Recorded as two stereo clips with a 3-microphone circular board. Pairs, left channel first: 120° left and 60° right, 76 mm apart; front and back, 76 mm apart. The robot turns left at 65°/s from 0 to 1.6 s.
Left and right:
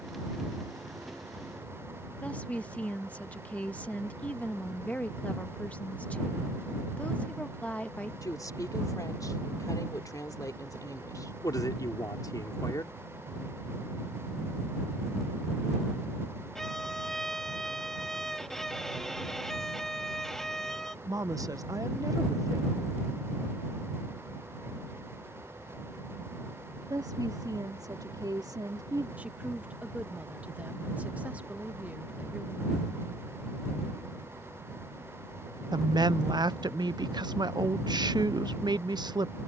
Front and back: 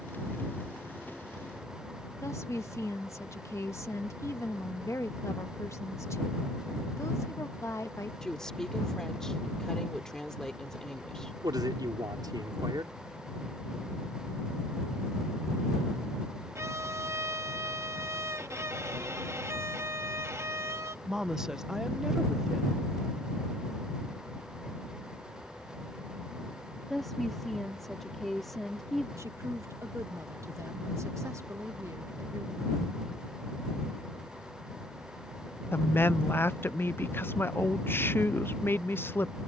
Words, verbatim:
Thus we see in such a case, and even among very clever persons too, those who reply by She would speak in French, cutting would translate into English. What is it you want? He inquired. Mama says I am never with him. Thus we see in such a case, and even she proved a good mother to them and successfully reared every one of them. The men laughed at me because my old shoes made me slip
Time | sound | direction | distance
2.2 | a woman speaking | 50° left | ?
8.2 | a woman speaking | 85° left | ?
11.4 | a man speaking | 155° left | ?
16.6 | a violin | 155° right | ?
21.1 | a woman speaking | 95° right | ?
26.9 | a woman speaking | 85° right | ?
29.2 | a woman speaking | 130° right | ?
35.7 | a woman speaking | 60° right | ?